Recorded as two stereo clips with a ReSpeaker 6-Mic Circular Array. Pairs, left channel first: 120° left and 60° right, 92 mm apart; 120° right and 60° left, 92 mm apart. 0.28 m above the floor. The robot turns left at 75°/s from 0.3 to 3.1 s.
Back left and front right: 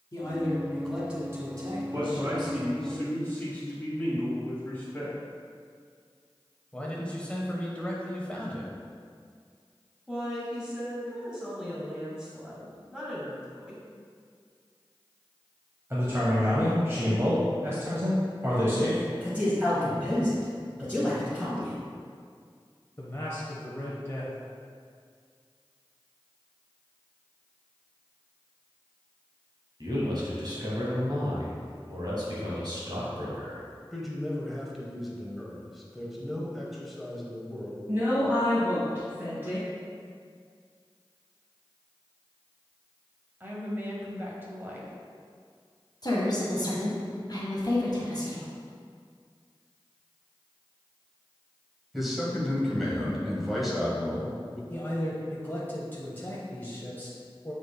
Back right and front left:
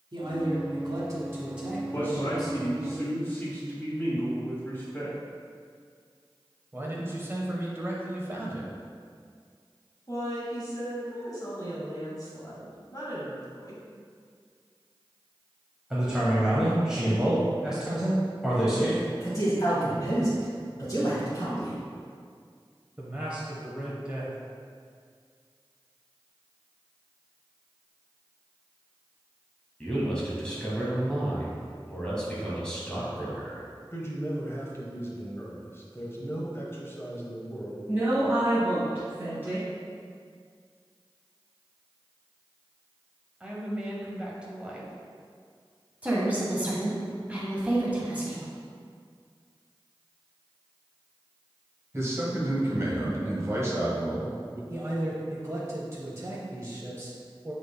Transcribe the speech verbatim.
He either neglected to attack What by me soon ceased to be mingled with respect. Why didn't you send for me directly you found him? Why, he said that was only a landslide, not an earthquake. And the charming Rani, she and Bolt, asked Tarzan, are they safe? That is how composed it, but you'll have to come in. The Mask of the Red Death. You must have discovered a lie, or else become a stockbroker. But you never have to use it in earnest. There's no exercise in the world. No, I won't, said Dick. I am a man come back to life. Sir, said the servant, I have a favor to ask you. His second-in-command and vice admiral. He either neglected to attack these ships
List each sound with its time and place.
0.1 s a man speaking: 80° left, 1.8 m; by 2.9 s 120° right, 1.8 m
1.9 s a man speaking: 90° right, 1.4 m; by 5.2 s straight behind, 1.4 m
6.7 s a man speaking: 60° left, 1.0 m
10.1 s a woman speaking: 135° right, 2.0 m
15.9 s a man speaking: 20° right, 1.2 m
19.2 s a man speaking: 130° right, 1.6 m
23.0 s a man speaking: 120° left, 1.0 m
29.8 s a man speaking: 40° right, 1.6 m
33.9 s a man speaking: 150° right, 1.0 m
37.9 s a woman speaking: straight ahead, 1.6 m
43.4 s a woman speaking: 10° right, 1.2 m
46.0 s a woman speaking: 130° left, 1.8 m
51.9 s a man speaking: 25° left, 1.5 m
54.7 s a man speaking: 75° left, 1.0 m